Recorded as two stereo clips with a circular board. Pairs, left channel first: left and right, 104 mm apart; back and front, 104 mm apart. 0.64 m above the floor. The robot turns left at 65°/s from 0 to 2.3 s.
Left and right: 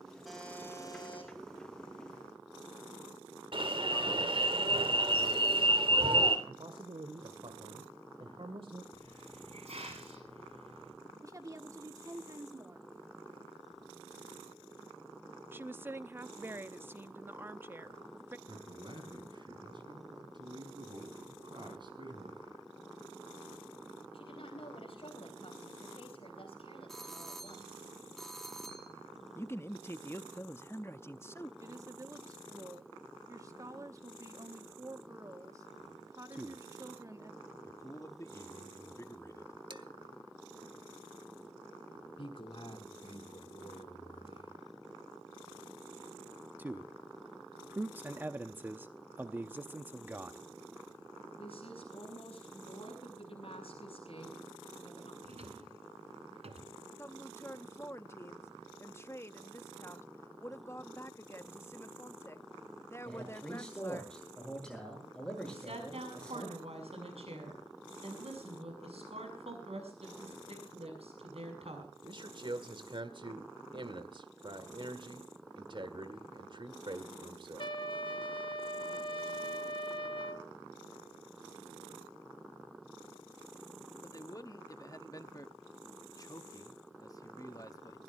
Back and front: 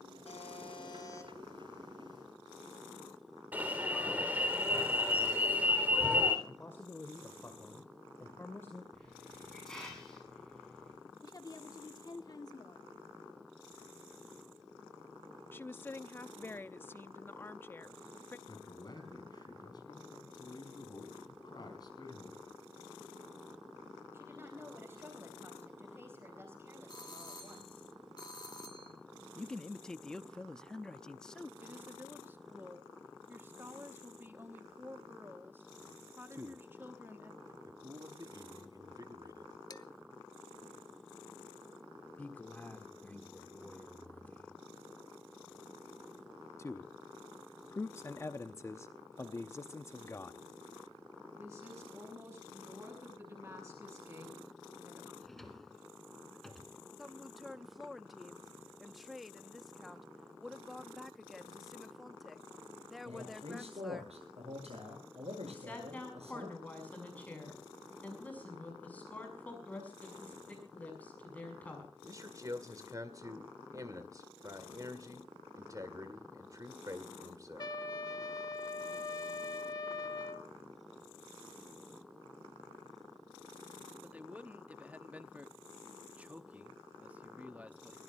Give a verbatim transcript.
possibility of buckling and harmless. We shall be able to do ten times more. She was sitting half buried, it seemed, in the armchair. After laughing, she conspired to leave the boat and cries bitterly. She did not know what a struggle it cost to face her thus carelessly all at once. You can imitate the old fellow's handwriting so. It is the village school. Your scholars will be only poor girls, cottagers' children, and the cool of the evening invigorated. Be glad, thankful boy. Two. Proofs and evidences of the existence of God. This is almost north of the Damascus Gate. Some who turned Florentine in trade and discount would have gone back again to Simofonte, there where their grandfather. A hotel, a livery store. Sat down cornerwise on a chair and listened with the scornful thrust of his thick lips to their talk. Mister Shields has come to eminence by energy, integrity, and true faith in himself. But they wouldn't if it hadn't been for choking as he realized what he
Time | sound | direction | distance
0.2 | a buzzer | 175° right | 5 m
3.5 | an alarm | 70° right | 3.5 m
6.5 | a man speaking | 110° right | 2 m
8.9 | a hiss | 95° right | 7 m
11.2 | a woman speaking | 140° right | 1.5 m
15.5 | a woman speaking | 130° right | 0.6 m
18.5 | a man speaking | 130° right | 4.5 m
24.1 | a woman speaking | 65° left | 4 m
26.9 | a doorbell | straight behind | 1.7 m
29.4 | a man speaking | 105° left | 0.6 m
31.6 | a woman speaking | 55° right | 1.4 m
36.3 | a man speaking | 30° right | 0.6 m
37.6 | a man speaking | 40° left | 1.0 m
39.7 | dishes clattering | 130° right | 1.2 m
42.2 | a man speaking | 110° left | 2 m
46.6 | a man speaking | 140° right | 0.7 m
51.4 | a woman speaking | 65° left | 7 m
55.2 | a drawer | 90° right | 1.7 m
57.0 | a woman speaking | 85° left | 0.6 m
63.0 | a man speaking | 10° left | 8.5 m
65.5 | a woman speaking | 105° right | 6.5 m
72.0 | a man speaking | 55° right | 1.9 m
77.6 | a trumpet | 130° left | 1.1 m
84.0 | a man speaking | 65° left | 0.9 m